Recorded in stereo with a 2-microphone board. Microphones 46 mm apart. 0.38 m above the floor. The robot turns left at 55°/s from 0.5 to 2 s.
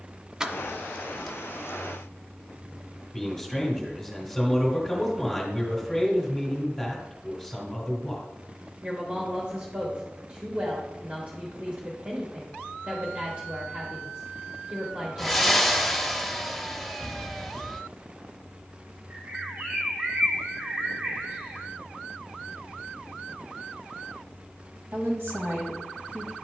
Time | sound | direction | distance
0.4 | keys jangling | 15° right (ahead or behind) | 0.7 m
3.1 | a man speaking | 5° left (ahead or behind) | 1.5 m
8.8 | a woman speaking | 30° right (ahead or behind) | 1.3 m
15.2 | breathing | centre (ahead or behind) | 1.0 m
19.1 | a bird | 40° right (ahead or behind) | 2.5 m
24.9 | a woman speaking | 60° right (ahead or behind) | 1.9 m